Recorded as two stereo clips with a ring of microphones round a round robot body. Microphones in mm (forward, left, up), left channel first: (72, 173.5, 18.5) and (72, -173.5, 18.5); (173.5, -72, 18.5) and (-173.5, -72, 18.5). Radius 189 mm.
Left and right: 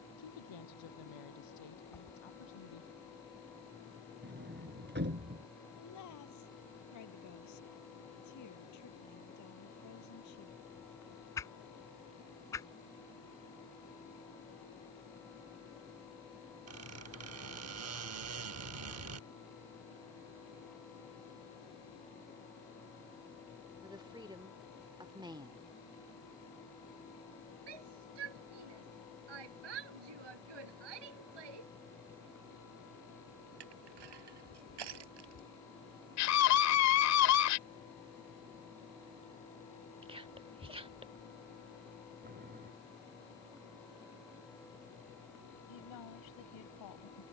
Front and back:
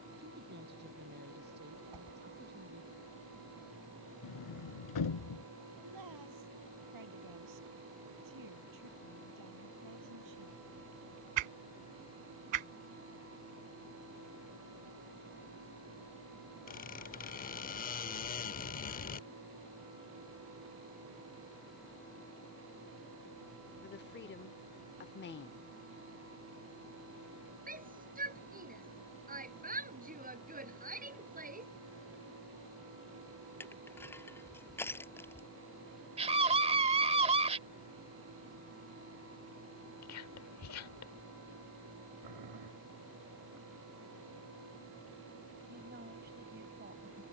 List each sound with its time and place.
0.2 s a woman speaking: 115° left
1.9 s a whoosh: 175° left
4.2 s a sliding door: 30° right
5.8 s a woman speaking: 140° left
11.4 s a whoosh: 170° left
16.7 s a squeak: 60° right
23.8 s a woman speaking: 20° right
27.7 s a shout: 115° right
33.6 s crushing: 85° right
36.2 s a scream: 110° left
40.0 s whispering: 20° right
42.2 s boiling: 160° right
45.7 s a woman speaking: 115° left